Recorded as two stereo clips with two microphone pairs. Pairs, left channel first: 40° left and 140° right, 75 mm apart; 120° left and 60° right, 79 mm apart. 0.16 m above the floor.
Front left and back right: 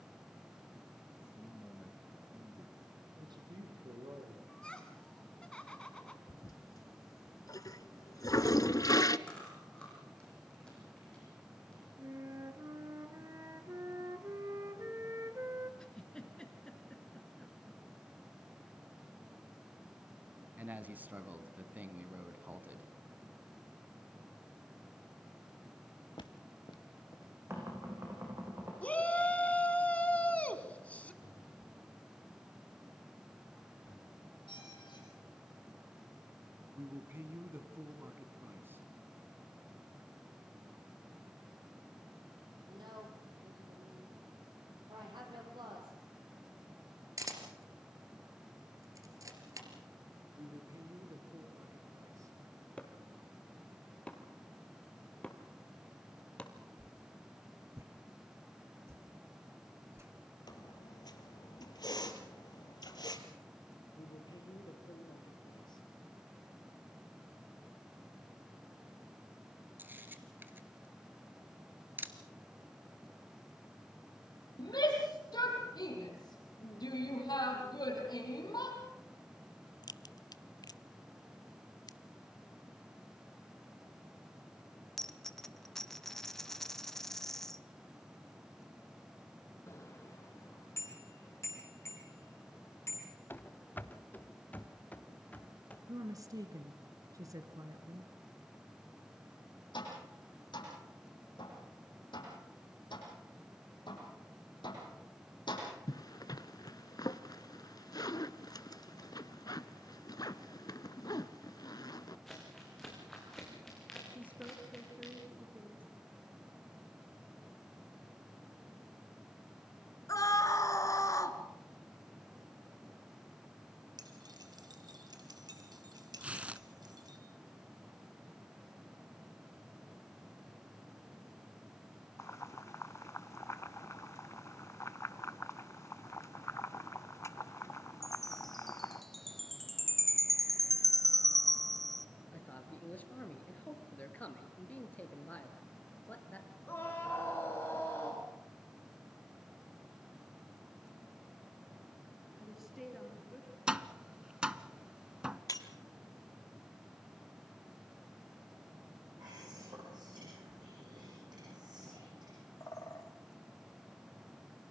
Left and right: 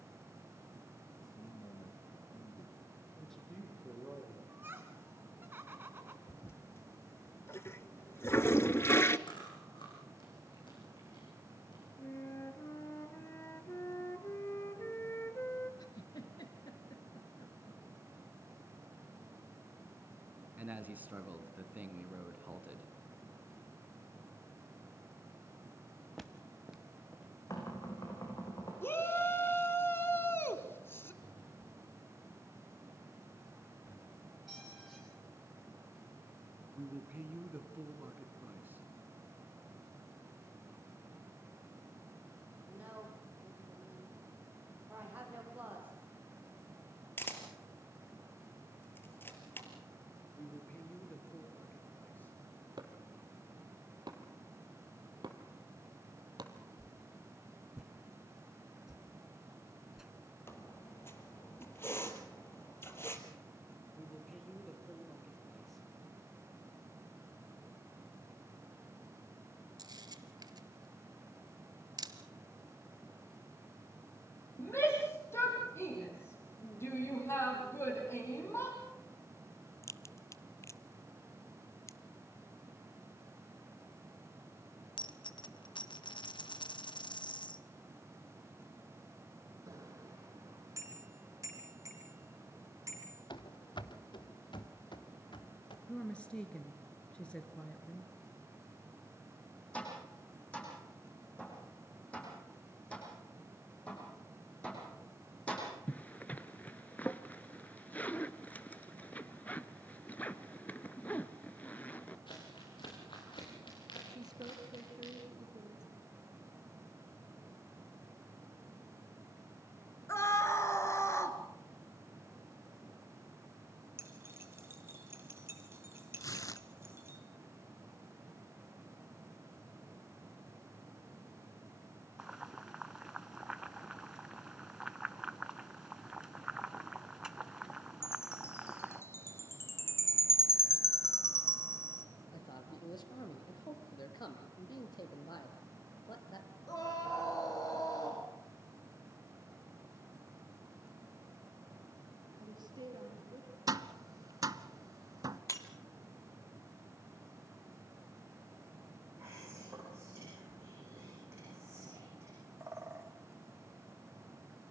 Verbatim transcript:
And as he struggled, the thing we rode halted. Woo! We will pay you the full market price. No. I have no claws. We will pay you the full market price. We will pay you the full market price. Mister Penis, do you have good aim? You are mistaken, she said quietly. He spoke so seriously. The English army had hoped for their coming and being taken violently, but that... Had he stayed on his foot.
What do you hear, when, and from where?
1.2 s a man speaking: 95° left, 2.5 m; by 2.7 s 155° left, 2.5 m
3.2 s a man speaking: 155° right, 5 m
4.5 s laughter: 25° right, 1.7 m
6.3 s a toilet flushing: 70° left, 0.7 m
9.3 s chewing: 120° left, 9.5 m
12.0 s a flute: 175° left, 1.3 m
15.8 s a giggle: 120° left, 2 m
20.6 s a man speaking: 95° right, 1.1 m
26.2 s footsteps: 35° left, 1.7 m; by 27.4 s 15° left, 2 m
27.5 s knocking: 165° left, 7 m
28.8 s a shout: 95° left, 1.3 m
31.2 s a cupboard door: 75° left, 6.5 m
34.5 s a squeak: 35° left, 8 m
36.8 s a man speaking: 100° right, 1.3 m
42.7 s a woman speaking: 125° right, 6 m
47.2 s a camera shutter: straight behind, 3 m
50.4 s a man speaking: 175° right, 3 m
52.8 s chopping: 35° right, 2 m
56.8 s a whoosh: 135° right, 1.4 m
60.5 s a squeak: 65° left, 2 m
64.0 s a man speaking: 35° left, 3.5 m
69.8 s a camera shutter: 75° right, 1.5 m
74.6 s a shout: 65° left, 6 m
79.8 s a crack: 75° left, 0.6 m
85.0 s a dropped coin: 125° left, 0.9 m
89.7 s a bicycle bell: 10° right, 4 m
93.3 s running footsteps: 105° left, 0.9 m; by 95.8 s 110° left, 3 m
95.9 s a woman speaking: 165° right, 1.9 m
99.7 s tapping: 50° left, 7.5 m
105.9 s a zipper: 55° left, 0.8 m
112.3 s crumpling: 125° left, 6.5 m
114.1 s a woman speaking: 75° right, 3 m
120.1 s a scream: 75° left, 1.9 m
124.0 s keys jangling: 115° right, 2.5 m
126.2 s tearing paper: 145° left, 0.5 m
132.2 s boiling: 20° left, 0.8 m
138.0 s a chime: 120° left, 1.0 m
142.3 s a man speaking: 110° left, 2.5 m
146.7 s a scream: 100° left, 2.5 m
152.4 s a woman speaking: 55° right, 4 m
153.7 s tapping: 60° right, 0.6 m
155.5 s breaking glass: 75° left, 1.5 m
159.2 s whispering: 115° right, 7.5 m
162.6 s a bird: straight ahead, 3 m